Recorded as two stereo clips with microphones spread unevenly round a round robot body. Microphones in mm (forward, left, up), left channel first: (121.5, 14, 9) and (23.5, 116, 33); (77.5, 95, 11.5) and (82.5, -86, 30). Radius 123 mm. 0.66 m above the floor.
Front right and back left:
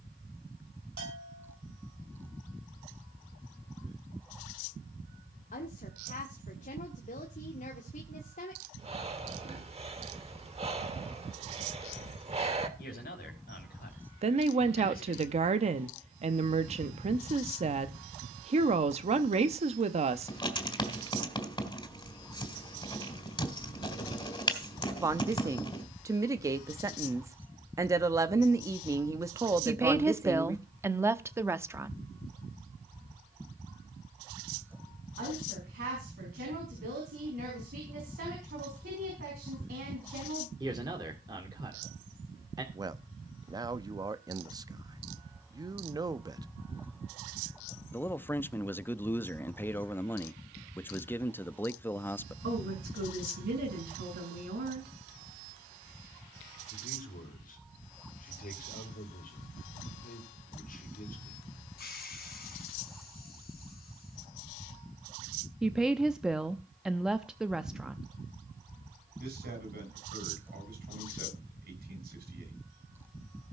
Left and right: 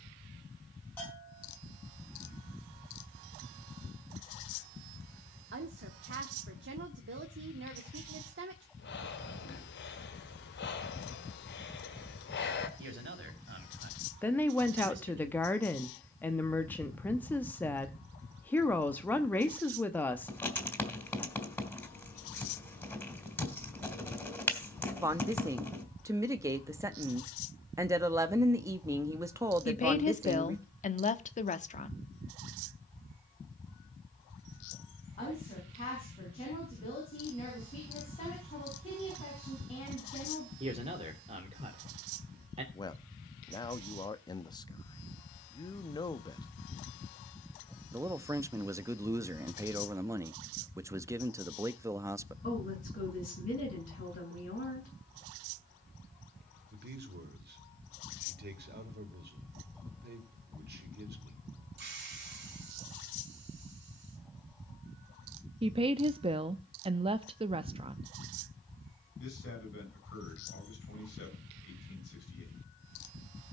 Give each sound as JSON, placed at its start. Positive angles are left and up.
{"t": 1.0, "sound": "a bell", "azimuth_deg": 175, "distance_m": 5.5}
{"t": 5.5, "sound": "a woman speaking", "azimuth_deg": -75, "distance_m": 1.4}
{"t": 8.8, "sound": "breathing", "azimuth_deg": 90, "distance_m": 2.5}
{"t": 12.8, "sound": "a man speaking", "azimuth_deg": -75, "distance_m": 3.5}
{"t": 14.2, "sound": "a woman speaking", "azimuth_deg": 160, "distance_m": 0.8}
{"t": 20.3, "sound": "writing", "azimuth_deg": 10, "distance_m": 3.5}
{"t": 25.0, "sound": "a woman speaking", "azimuth_deg": -160, "distance_m": 0.8}
{"t": 29.6, "sound": "a woman speaking", "azimuth_deg": 55, "distance_m": 1.1}
{"t": 35.2, "sound": "a woman speaking", "azimuth_deg": 160, "distance_m": 5.5}
{"t": 40.6, "sound": "a man speaking", "azimuth_deg": -150, "distance_m": 2.5}
{"t": 42.7, "sound": "a man speaking", "azimuth_deg": 80, "distance_m": 0.8}
{"t": 47.9, "sound": "a man speaking", "azimuth_deg": -20, "distance_m": 0.5}
{"t": 52.4, "sound": "a woman speaking", "azimuth_deg": 150, "distance_m": 7.5}
{"t": 56.7, "sound": "a man speaking", "azimuth_deg": -60, "distance_m": 3.0}
{"t": 61.8, "sound": "a hiss", "azimuth_deg": -70, "distance_m": 3.5}
{"t": 65.6, "sound": "a woman speaking", "azimuth_deg": -125, "distance_m": 0.5}
{"t": 69.2, "sound": "a man speaking", "azimuth_deg": 135, "distance_m": 6.0}